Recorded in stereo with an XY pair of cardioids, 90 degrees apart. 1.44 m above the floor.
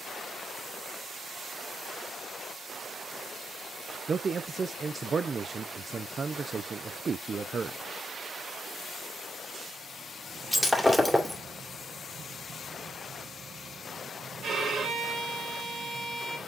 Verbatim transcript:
Note the emphasis and subordination in some conversation or speech you have heard.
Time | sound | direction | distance
4.1 | a man speaking | 45° right | 0.6 m
10.5 | breaking glass | straight ahead | 2.5 m
14.4 | a violin | 60° right | 3.5 m